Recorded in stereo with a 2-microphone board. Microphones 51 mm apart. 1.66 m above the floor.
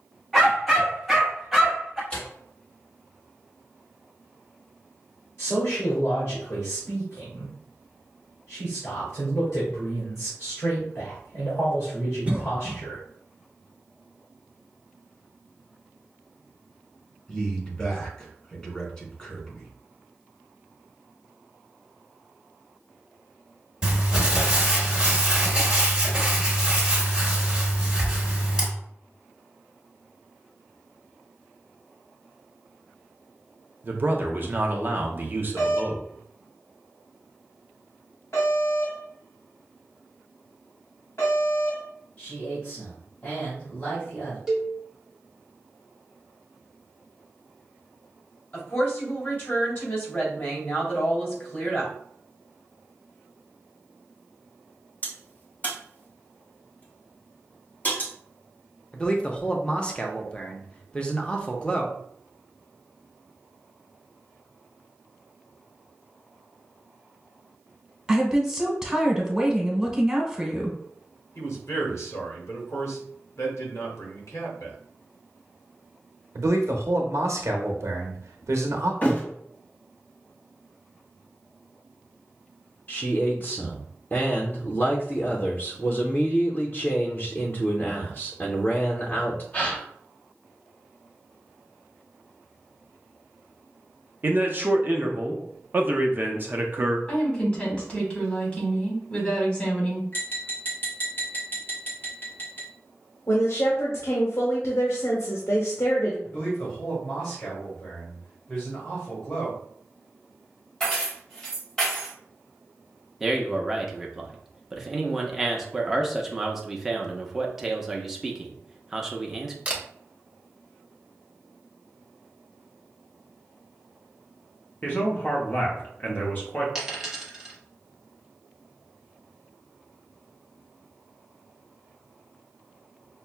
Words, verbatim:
Sociologically speaking, she stopped and looked at Brienne's straight back and almost rigid posture. Lead back, I directed curtly. The brother was not allowed the use of a bow. She ate some, and, like the other. Of course you will return to Miss Redmayne now that all is cleared up. I believe the whole of Moscow will burn. There's an awful glow. I have been so tired of waiting and looking out for you. He was very sorry, but of course, that did not bring the cat back. I believe the whole of Moscow will burn. There's an op- She ate some, and, like the others, was immediately changed into an ass and ran out. In that short interval, other events had occurred. I am content to take your liking me without examining. When the shepherds came fully to their senses, they stared at... I believe the whole of Moscow will burn. There's an awful glow. There you are right, he replied. But if anyone asks where are such models to be found and of what tales are you speaking, how shall we answer? His own heart laughed, and there was quite...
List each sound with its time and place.
0.3 s a dog barking: 5° left (ahead or behind), 1.2 m; by 2.0 s 5° right (ahead or behind), 1.3 m
2.1 s tearing paper: 20° left (ahead or behind), 1.4 m
5.4 s a man speaking: 55° left (ahead or behind), 1.9 m
12.3 s a cough: 25° right (ahead or behind), 0.8 m
17.3 s a man speaking: 20° left (ahead or behind), 1.6 m
23.8 s crumpling: 20° right (ahead or behind), 1.5 m
33.8 s a man speaking: 40° right (ahead or behind), 0.7 m
35.6 s a doorbell: 65° left (ahead or behind), 1.6 m
42.2 s a man speaking: 30° left (ahead or behind), 1.8 m
44.5 s a cowbell: 5° right (ahead or behind), 1.3 m
48.5 s a woman speaking: 40° left (ahead or behind), 2 m
55.0 s a crack: 35° left (ahead or behind), 1.1 m
58.9 s a man speaking: 20° left (ahead or behind), 0.6 m
68.1 s a woman speaking: 15° right (ahead or behind), 1.1 m
71.3 s a man speaking: 65° left (ahead or behind), 1.2 m
76.3 s a man speaking: 75° right (ahead or behind), 0.8 m
79.0 s a thud: 30° left (ahead or behind), 1.1 m
82.9 s a man speaking: 40° left (ahead or behind), 0.5 m
89.5 s a gasp: 30° left (ahead or behind), 1.5 m
94.2 s a man speaking: 40° right (ahead or behind), 0.6 m
97.1 s a woman speaking: 20° left (ahead or behind), 1.6 m
100.1 s tapping: 40° left (ahead or behind), 1.1 m
103.3 s a woman speaking: 75° left (ahead or behind), 1.0 m
106.2 s a man speaking: 35° left (ahead or behind), 1.8 m
110.8 s keys jangling: 15° left (ahead or behind), 1.3 m
113.2 s a man speaking: 5° right (ahead or behind), 0.6 m
119.7 s a camera shutter: 25° right (ahead or behind), 0.8 m
124.8 s a man speaking: 35° left (ahead or behind), 0.7 m
126.8 s a dropped coin: 10° right (ahead or behind), 1.0 m